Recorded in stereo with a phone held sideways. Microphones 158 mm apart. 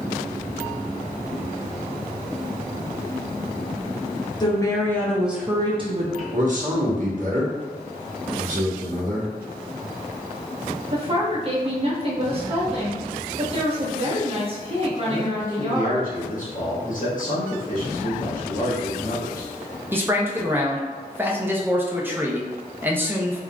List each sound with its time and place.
4.4 s a woman speaking: 25° left (ahead or behind), 0.9 m; by 6.2 s 50° right (ahead or behind), 0.8 m
6.3 s a man speaking: 55° right (ahead or behind), 1.1 m
10.9 s a woman speaking: 40° right (ahead or behind), 1.0 m
15.1 s a man speaking: 55° left (ahead or behind), 1.1 m
19.9 s a man speaking: 15° right (ahead or behind), 0.5 m